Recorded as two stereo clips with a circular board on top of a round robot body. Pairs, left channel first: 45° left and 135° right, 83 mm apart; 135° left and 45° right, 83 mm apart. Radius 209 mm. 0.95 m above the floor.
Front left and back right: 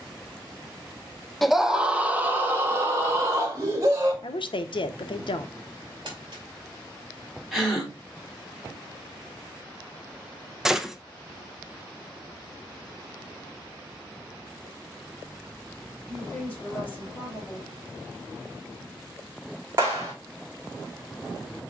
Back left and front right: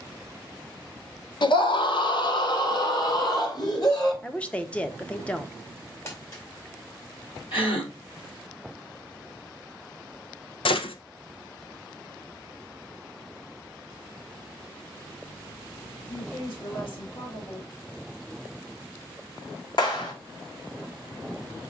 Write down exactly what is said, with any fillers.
I wish they did, but they don't. Things were less improbable.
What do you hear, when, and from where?
1.4 s a scream: 135° left, 1.1 m; by 4.1 s 175° left, 3 m
4.2 s a woman speaking: 60° left, 0.8 m
6.0 s crumpling: 170° right, 2.5 m
7.5 s a gasp: 135° left, 3 m
10.7 s a gunshot: 140° left, 0.6 m
16.1 s a woman speaking: 120° left, 4 m
19.8 s a clap: 170° left, 2.5 m